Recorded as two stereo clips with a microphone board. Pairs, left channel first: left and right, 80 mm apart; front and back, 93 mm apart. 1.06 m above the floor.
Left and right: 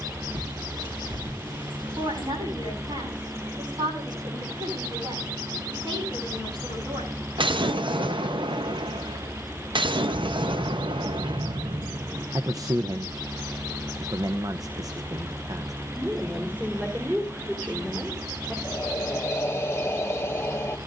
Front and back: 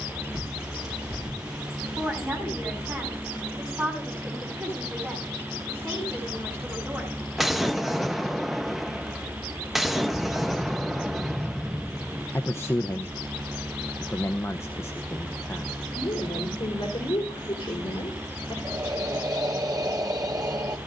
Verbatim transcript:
For another year had passed. His father was put into prison for debt. The slave dealer went to the north. I pursued him. For many months, this has been my task. You seem like a new creature, man.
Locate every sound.
0.3 s a bird: 95° right, 5.5 m
1.8 s a woman speaking: 105° right, 9.5 m
7.4 s an explosion: 90° right, 0.7 m
12.3 s a man speaking: 60° right, 0.7 m
15.9 s a woman speaking: 30° right, 4.5 m
18.6 s breathing: 140° left, 1.0 m